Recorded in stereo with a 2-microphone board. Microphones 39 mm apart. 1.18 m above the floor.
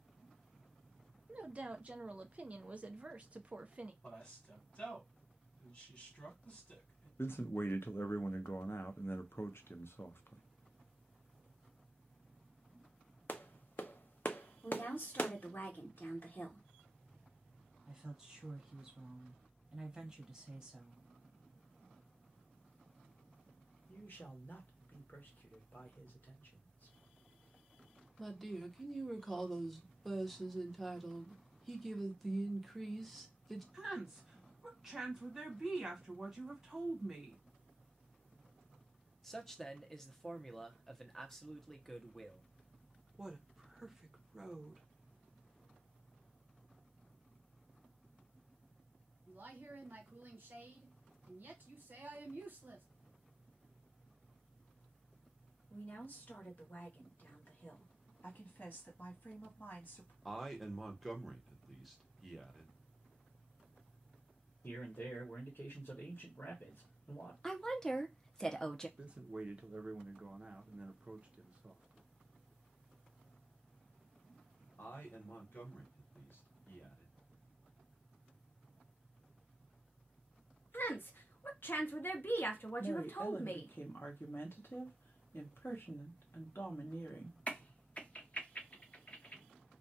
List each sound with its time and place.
1.3 s a woman speaking: 35° right (ahead or behind), 0.5 m
4.0 s a man speaking: 30° left (ahead or behind), 1.2 m
7.2 s a man speaking: 90° left, 0.5 m
13.3 s a clap: 55° left (ahead or behind), 0.5 m
14.6 s a woman speaking: 50° left (ahead or behind), 1.0 m
17.9 s a woman speaking: 15° right (ahead or behind), 1.2 m
23.9 s a man speaking: 55° left (ahead or behind), 0.9 m
28.2 s a woman speaking: 5° left (ahead or behind), 0.7 m
33.7 s a woman speaking: 10° right (ahead or behind), 1.2 m
39.2 s a man speaking: 10° left (ahead or behind), 0.6 m
43.2 s a woman speaking: 10° right (ahead or behind), 0.8 m
49.3 s a woman speaking: 60° right (ahead or behind), 1.1 m
55.7 s a woman speaking: 50° left (ahead or behind), 0.9 m
58.2 s a woman speaking: 55° left (ahead or behind), 1.1 m
60.2 s a man speaking: centre (ahead or behind), 0.8 m
64.6 s a man speaking: 80° left, 0.9 m
67.4 s a woman speaking: 15° left (ahead or behind), 0.6 m
69.0 s a man speaking: 30° right (ahead or behind), 0.6 m
74.8 s a man speaking: 65° left (ahead or behind), 1.1 m
80.7 s a woman speaking: 65° left (ahead or behind), 0.6 m
82.8 s a woman speaking: 80° left, 0.7 m
87.5 s a crack: 35° left (ahead or behind), 0.6 m